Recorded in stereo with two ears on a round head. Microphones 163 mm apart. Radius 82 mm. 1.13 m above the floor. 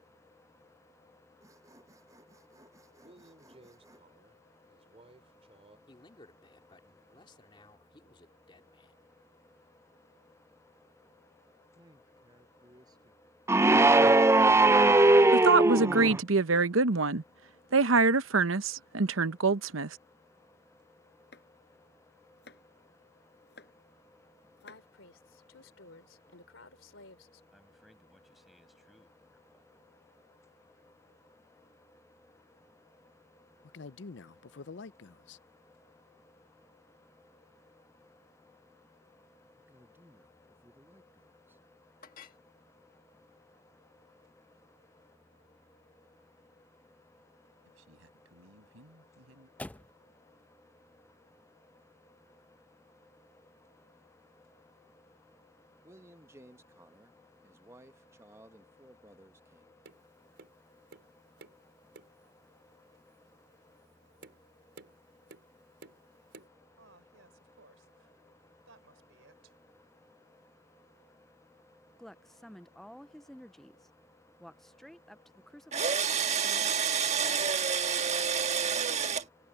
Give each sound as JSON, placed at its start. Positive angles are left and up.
{"t": 1.4, "sound": "sawing", "side_deg": -15}
{"t": 3.0, "sound": "a man speaking", "side_deg": -35}
{"t": 5.9, "sound": "a man speaking", "side_deg": 25}
{"t": 11.7, "sound": "a man speaking", "side_deg": -20}
{"t": 13.5, "sound": "a scream", "side_deg": -15}
{"t": 15.3, "sound": "a woman speaking", "side_deg": -80}
{"t": 21.3, "sound": "chopping", "side_deg": 60}
{"t": 24.6, "sound": "a woman speaking", "side_deg": 85}
{"t": 27.5, "sound": "a man speaking", "side_deg": 0}
{"t": 33.6, "sound": "a man speaking", "side_deg": 70}
{"t": 39.6, "sound": "a man speaking", "side_deg": -10}
{"t": 42.0, "sound": "a clink", "side_deg": 45}
{"t": 47.6, "sound": "a man speaking", "side_deg": -90}
{"t": 49.6, "sound": "a door slam", "side_deg": 10}
{"t": 55.8, "sound": "a man speaking", "side_deg": -15}
{"t": 59.9, "sound": "tapping", "side_deg": -65}
{"t": 66.8, "sound": "a woman speaking", "side_deg": -80}
{"t": 72.0, "sound": "a woman speaking", "side_deg": 0}
{"t": 75.7, "sound": "a drill", "side_deg": -35}